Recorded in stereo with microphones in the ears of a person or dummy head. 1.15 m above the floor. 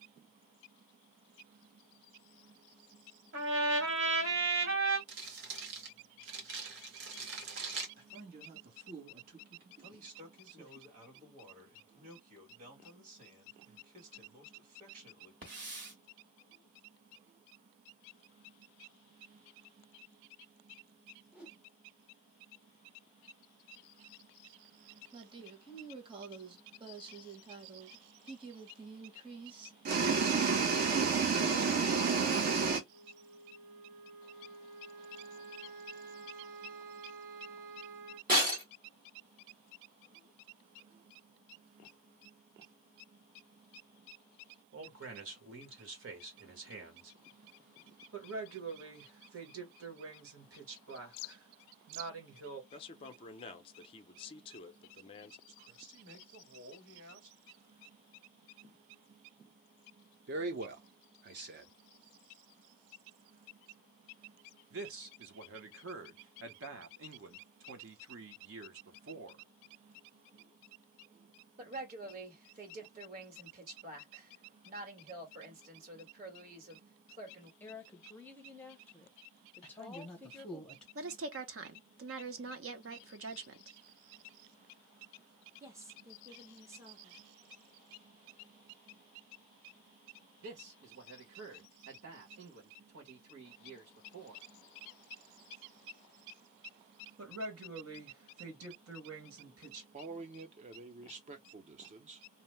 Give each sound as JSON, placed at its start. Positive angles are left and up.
{"t": 3.3, "sound": "a trumpet", "side_deg": -65, "distance_m": 1.2}
{"t": 5.1, "sound": "crumpling", "side_deg": -60, "distance_m": 1.3}
{"t": 8.0, "sound": "a man speaking", "side_deg": -50, "distance_m": 1.3}
{"t": 9.8, "sound": "a man speaking", "side_deg": -40, "distance_m": 1.6}
{"t": 15.4, "sound": "a hiss", "side_deg": -40, "distance_m": 1.1}
{"t": 21.3, "sound": "a whoosh", "side_deg": -5, "distance_m": 0.6}
{"t": 25.1, "sound": "a woman speaking", "side_deg": -25, "distance_m": 1.3}
{"t": 29.9, "sound": "boiling", "side_deg": -55, "distance_m": 0.6}
{"t": 32.9, "sound": "a flute", "side_deg": -70, "distance_m": 1.6}
{"t": 38.3, "sound": "breaking glass", "side_deg": -20, "distance_m": 0.8}
{"t": 44.7, "sound": "a man speaking", "side_deg": -60, "distance_m": 1.4}
{"t": 48.1, "sound": "a woman speaking", "side_deg": -65, "distance_m": 1.3}
{"t": 52.7, "sound": "a man speaking", "side_deg": 30, "distance_m": 0.6}
{"t": 55.5, "sound": "a man speaking", "side_deg": -80, "distance_m": 1.8}
{"t": 60.3, "sound": "a man speaking", "side_deg": -50, "distance_m": 0.7}
{"t": 64.7, "sound": "a man speaking", "side_deg": -65, "distance_m": 0.8}
{"t": 71.6, "sound": "a woman speaking", "side_deg": -50, "distance_m": 1.6}
{"t": 77.6, "sound": "a woman speaking", "side_deg": 10, "distance_m": 0.7}
{"t": 79.6, "sound": "a man speaking", "side_deg": 0, "distance_m": 0.7}
{"t": 81.0, "sound": "a woman speaking", "side_deg": -60, "distance_m": 0.7}
{"t": 85.6, "sound": "a woman speaking", "side_deg": -10, "distance_m": 0.7}
{"t": 90.4, "sound": "a man speaking", "side_deg": -80, "distance_m": 1.3}
{"t": 97.2, "sound": "a woman speaking", "side_deg": -75, "distance_m": 2.0}
{"t": 99.9, "sound": "a man speaking", "side_deg": -40, "distance_m": 0.6}